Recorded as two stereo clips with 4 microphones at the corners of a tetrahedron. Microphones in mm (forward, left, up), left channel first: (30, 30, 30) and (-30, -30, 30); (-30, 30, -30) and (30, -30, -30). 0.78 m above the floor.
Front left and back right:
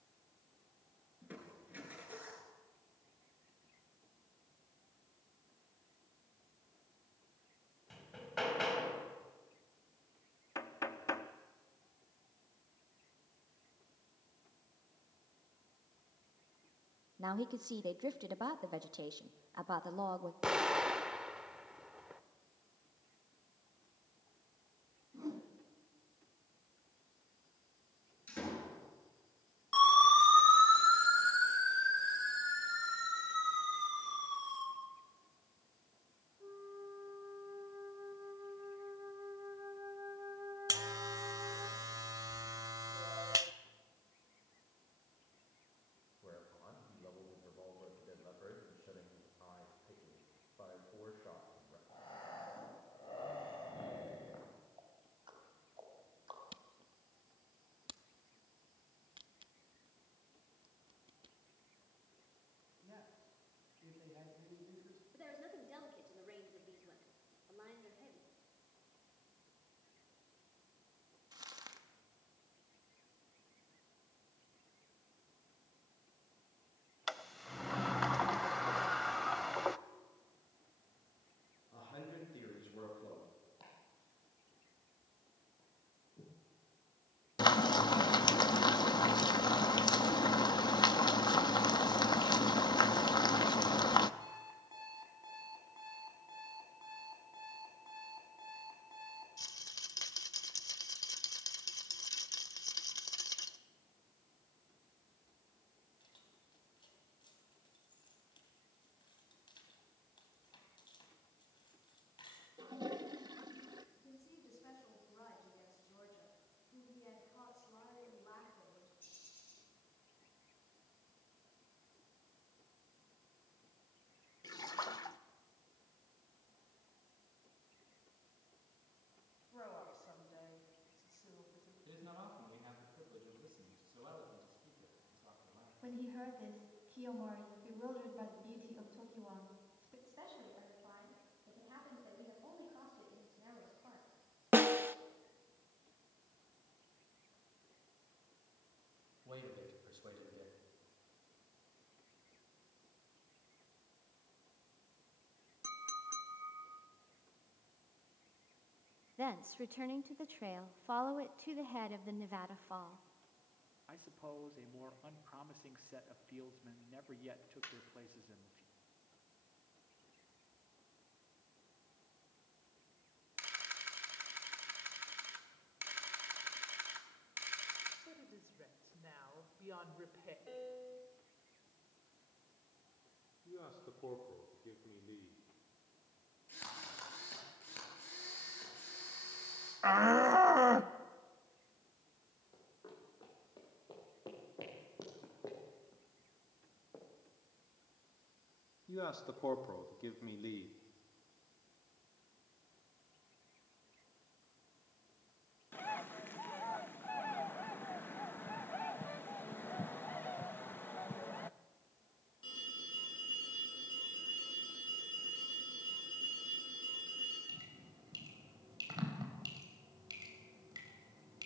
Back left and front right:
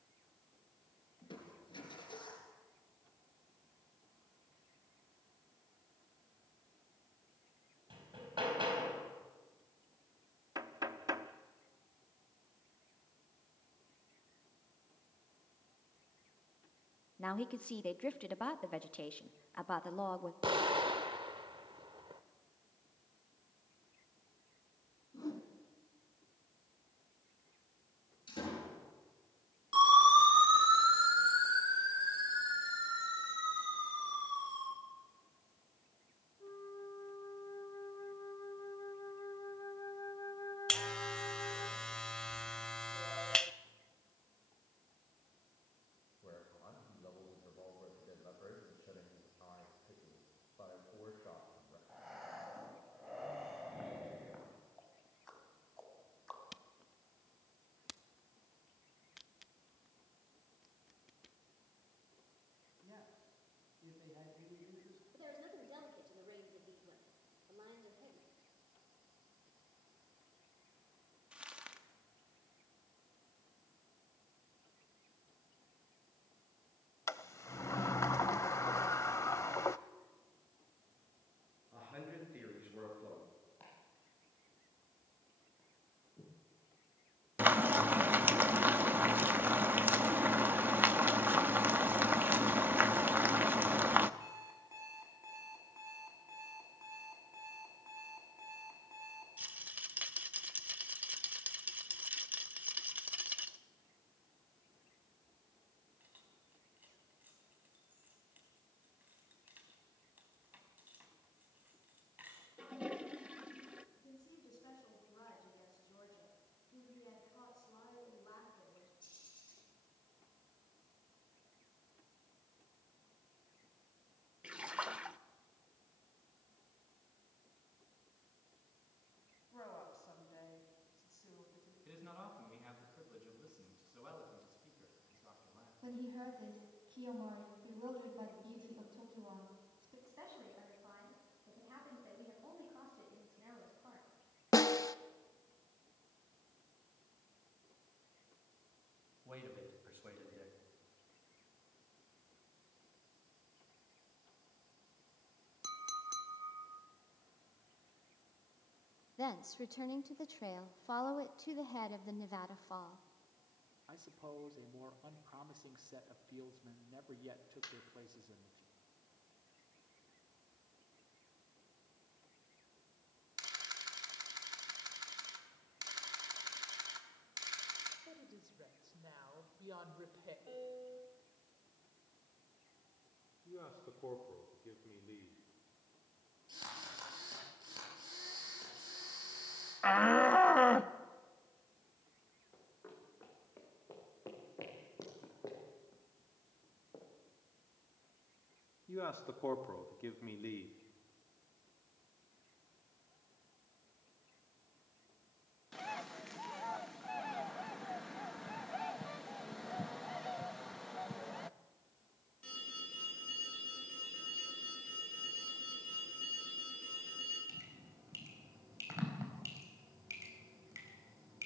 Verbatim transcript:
Now he could see they drifted about the vegetation, about the log with... When he heard this, Kiyomori, bewildered by the beauty of Tokiwa, it's especially unrefined if it happens that we have only crossed it in its narrowest part. Wait a bit, persuaded Dick. Thence, returning to the trail, follow it to the head of the Nevada Fall. I suppose a more unpromising set of fieldsmen never yet took their places in the field. But it is wrecked now, beyond repair. You ask the corporal to give me leave. You ask the corporal to give me leave.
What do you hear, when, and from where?
1.2 s crushing: 155° left, 4.5 m
7.9 s hammering: 45° right, 4.5 m
10.6 s knocking: 5° right, 0.8 m
17.2 s a woman speaking: 155° right, 1.0 m
20.4 s an explosion: 55° right, 1.1 m
25.1 s a whoosh: straight behind, 2.5 m
28.3 s a door slam: 115° left, 8 m
29.7 s a siren: 30° right, 10 m; by 34.6 s 50° right, 10 m
36.4 s a flute: 170° left, 1.6 m
40.7 s a buzzer: 145° right, 0.7 m
46.2 s a man speaking: 95° left, 4 m
51.9 s breathing: 40° left, 5.5 m
54.8 s ticking: 145° right, 3.5 m
56.5 s a camera shutter: 135° right, 0.6 m
62.8 s a man speaking: 85° right, 5 m
65.1 s a woman speaking: 60° right, 2.5 m
71.3 s crumpling: 120° right, 1.4 m
77.1 s a sliding door: 130° left, 0.6 m
81.7 s a man speaking: 25° left, 9.5 m
83.6 s chopping: 65° left, 9 m
87.4 s frying: 20° left, 0.7 m
94.2 s an alarm clock: 95° right, 4.5 m
99.4 s a rattle: 20° left, 0.7 m
106.0 s keys jangling: 25° left, 4 m
112.6 s a toilet flushing: 120° right, 0.9 m
114.0 s a woman speaking: 95° left, 8.5 m
119.0 s a bird: 110° left, 8.5 m
124.4 s a splash: 30° left, 0.6 m
129.5 s a woman speaking: 90° left, 5.5 m
131.8 s a man speaking: 120° right, 8 m
135.8 s a woman speaking: 65° right, 6 m
140.1 s a woman speaking: 95° right, 5.5 m
144.5 s a snare drum: 165° left, 0.7 m
149.2 s a man speaking: 110° right, 5 m
155.6 s a clink: 80° right, 1.0 m
159.2 s a woman speaking: 165° left, 0.8 m
163.9 s a man speaking: 65° right, 1.6 m
167.6 s laughter: 105° left, 2.5 m
173.4 s a camera shutter: 75° right, 1.6 m
178.1 s a woman speaking: 75° right, 2 m
180.5 s a piano: 55° right, 1.9 m
183.4 s a man speaking: 80° left, 2 m
186.5 s a drill: 20° right, 8.5 m
189.8 s a shout: 160° right, 0.9 m
192.5 s running footsteps: 65° left, 6 m; by 197.1 s 100° left, 5.5 m
198.9 s a man speaking: 80° left, 1.5 m
205.7 s a bird: 55° left, 0.6 m
212.4 s an alarm: 60° left, 9.5 m
217.5 s dripping: 95° right, 4.5 m